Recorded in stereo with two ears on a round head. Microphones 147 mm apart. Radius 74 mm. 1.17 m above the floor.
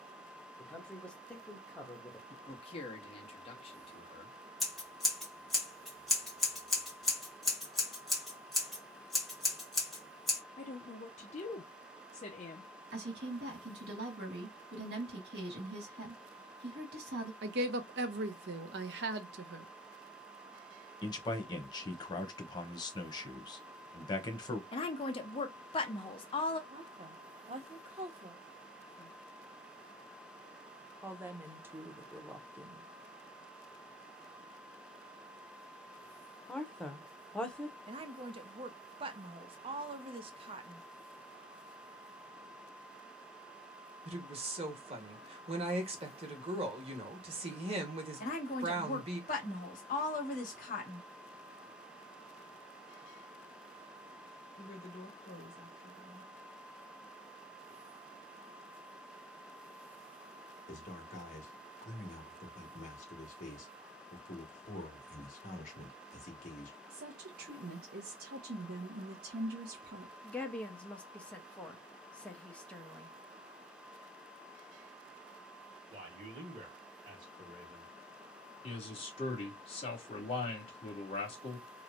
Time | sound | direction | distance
0.6 | a man speaking | 5° left (ahead or behind) | 0.9 m
2.3 | a man speaking | 35° left (ahead or behind) | 1.0 m
4.6 | scissors | centre (ahead or behind) | 1.1 m
10.6 | a woman speaking | 40° left (ahead or behind) | 0.6 m
12.9 | a woman speaking | 70° right (ahead or behind) | 1.6 m
17.4 | a woman speaking | 70° right (ahead or behind) | 0.6 m
21.0 | a man speaking | 25° left (ahead or behind) | 0.6 m
24.7 | a woman speaking | 30° left (ahead or behind) | 0.6 m
26.7 | a woman speaking | 35° right (ahead or behind) | 0.9 m
31.0 | a woman speaking | 10° right (ahead or behind) | 0.5 m
36.5 | a woman speaking | 5° left (ahead or behind) | 0.5 m
37.9 | a woman speaking | 35° right (ahead or behind) | 0.5 m
44.0 | a woman speaking | 35° right (ahead or behind) | 1.1 m
48.2 | a woman speaking | 50° left (ahead or behind) | 1.3 m
54.6 | a woman speaking | 60° left (ahead or behind) | 1.2 m
60.7 | a man speaking | 45° left (ahead or behind) | 1.3 m
66.9 | a woman speaking | 65° right (ahead or behind) | 0.6 m
70.2 | a woman speaking | 5° left (ahead or behind) | 0.6 m
75.9 | a man speaking | 35° right (ahead or behind) | 1.0 m
78.6 | a man speaking | 35° left (ahead or behind) | 1.5 m